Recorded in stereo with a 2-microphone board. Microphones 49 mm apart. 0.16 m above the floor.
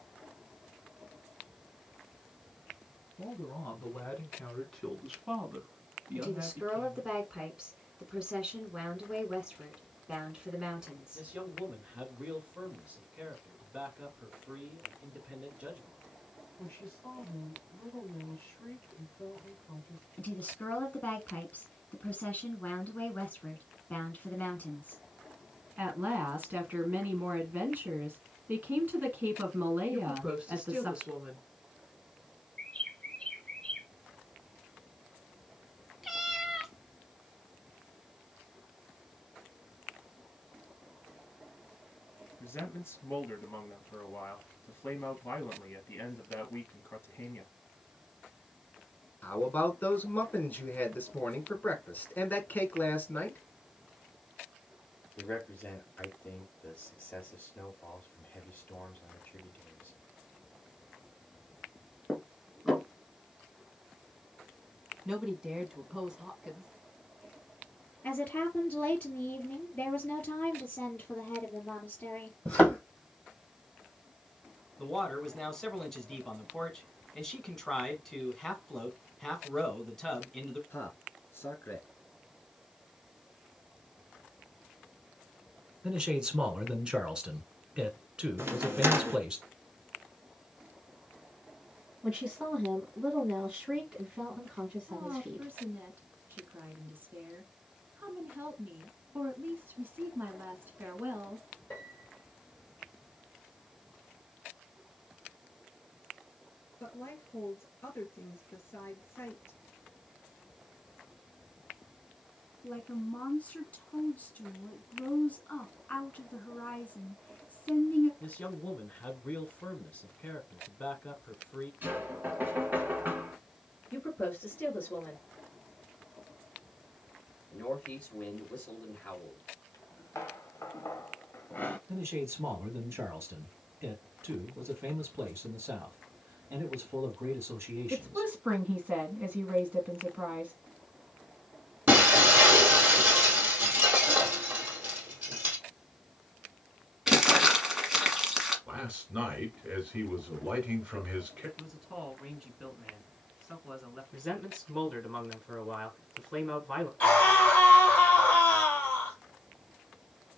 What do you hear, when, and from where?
3.2 s a man speaking: 50° left (ahead or behind), 1.7 m; by 7.1 s 50° right (ahead or behind), 1.8 m
6.2 s a woman speaking: 15° right (ahead or behind), 1.4 m
11.1 s a man speaking: 25° right (ahead or behind), 1.8 m
16.6 s a woman speaking: 40° left (ahead or behind), 3.5 m
20.2 s a woman speaking: 35° left (ahead or behind), 1.7 m
25.8 s a woman speaking: 40° right (ahead or behind), 2.0 m
29.9 s a woman speaking: 20° right (ahead or behind), 1.3 m
32.6 s a bird: 25° left (ahead or behind), 0.8 m
36.0 s a cat meowing: 5° right (ahead or behind), 0.6 m
42.4 s a man speaking: 55° left (ahead or behind), 2 m
49.2 s a man speaking: 35° left (ahead or behind), 1.4 m
55.2 s a man speaking: 30° left (ahead or behind), 3 m
62.1 s dishes clattering: centre (ahead or behind), 1.6 m
65.0 s a woman speaking: 15° right (ahead or behind), 1.1 m
68.0 s a woman speaking: 25° left (ahead or behind), 3.5 m
72.5 s a thud: 30° left (ahead or behind), 2.5 m
74.8 s a man speaking: 10° left (ahead or behind), 1.5 m
80.7 s a man speaking: 50° left (ahead or behind), 2.5 m
85.8 s a man speaking: 20° right (ahead or behind), 1.3 m
88.4 s a crack: 55° right (ahead or behind), 1.4 m
92.0 s a woman speaking: 20° right (ahead or behind), 1.4 m
94.9 s a woman speaking: 45° right (ahead or behind), 1.4 m
101.7 s a piano: 40° left (ahead or behind), 3 m
106.8 s a woman speaking: 55° left (ahead or behind), 3 m
112.6 s a woman speaking: 35° left (ahead or behind), 1.7 m
118.2 s a man speaking: 30° left (ahead or behind), 1.1 m
121.8 s knocking: 40° right (ahead or behind), 1.5 m
123.9 s a woman speaking: 40° left (ahead or behind), 2 m
127.5 s a man speaking: 30° left (ahead or behind), 3 m
129.7 s footsteps: 70° left (ahead or behind), 1.6 m; by 131.8 s 25° left (ahead or behind), 0.8 m
131.9 s a man speaking: 60° right (ahead or behind), 2.5 m
137.9 s a woman speaking: 30° right (ahead or behind), 1.3 m
141.9 s breaking glass: 40° right (ahead or behind), 1.9 m
147.1 s crumpling: 10° right (ahead or behind), 1.3 m
148.7 s a man speaking: 30° right (ahead or behind), 2.5 m
151.6 s a man speaking: 5° right (ahead or behind), 2 m
154.1 s a man speaking: 5° right (ahead or behind), 1.4 m
157.0 s a scream: 30° left (ahead or behind), 3.5 m